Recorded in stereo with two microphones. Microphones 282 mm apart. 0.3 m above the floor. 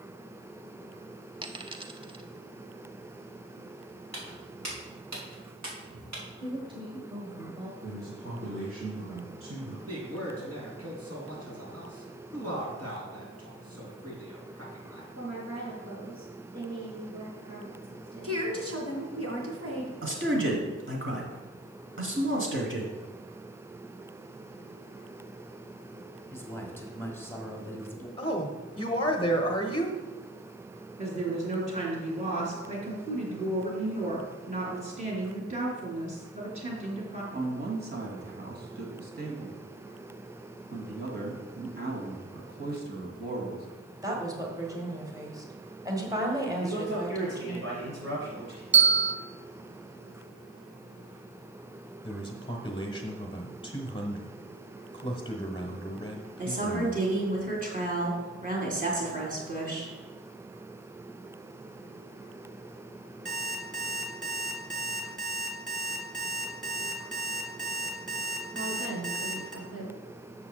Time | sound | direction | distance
1.4 | a dropped coin | 20° right (ahead or behind) | 0.7 m
4.1 | footsteps | 65° right (ahead or behind) | 4.5 m
6.4 | a woman speaking | 20° right (ahead or behind) | 1.5 m
7.8 | a man speaking | 55° right (ahead or behind) | 2.5 m
9.8 | a man speaking | 60° right (ahead or behind) | 3.5 m
15.2 | a woman speaking | 75° right (ahead or behind) | 4 m
18.2 | a woman speaking | 55° right (ahead or behind) | 2 m
20.0 | a man speaking | 45° right (ahead or behind) | 2 m
26.3 | a man speaking | 10° left (ahead or behind) | 1.8 m
28.2 | a woman speaking | 20° left (ahead or behind) | 0.9 m
31.0 | a woman speaking | 30° right (ahead or behind) | 2.5 m
37.3 | a man speaking | 35° right (ahead or behind) | 2.0 m
44.0 | a woman speaking | 10° right (ahead or behind) | 1.7 m
46.6 | a man speaking | 55° right (ahead or behind) | 4 m
48.7 | a bell | 40° right (ahead or behind) | 0.6 m
52.0 | a man speaking | 15° left (ahead or behind) | 1.0 m
56.4 | a woman speaking | 30° right (ahead or behind) | 2.5 m
63.2 | an alarm clock | centre (ahead or behind) | 2 m
68.5 | a woman speaking | 55° right (ahead or behind) | 1.8 m